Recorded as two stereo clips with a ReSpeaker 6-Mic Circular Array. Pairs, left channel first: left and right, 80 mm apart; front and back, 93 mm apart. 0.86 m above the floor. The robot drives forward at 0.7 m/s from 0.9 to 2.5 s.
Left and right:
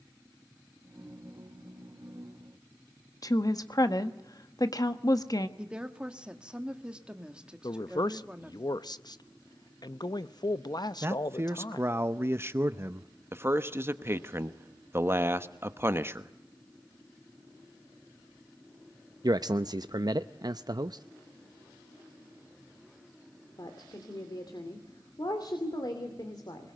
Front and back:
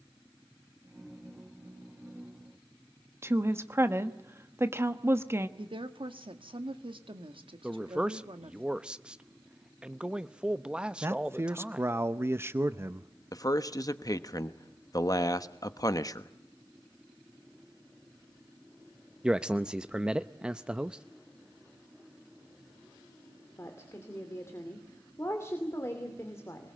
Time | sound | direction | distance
3.2 | a woman speaking | 120° left | 1.2 m
5.6 | a woman speaking | 170° right | 1.5 m
7.6 | a man speaking | 100° left | 0.7 m
11.0 | a man speaking | 130° right | 0.6 m
13.3 | a man speaking | 40° right | 1.1 m
19.2 | a man speaking | 100° right | 0.5 m
23.6 | a woman speaking | 60° left | 2.5 m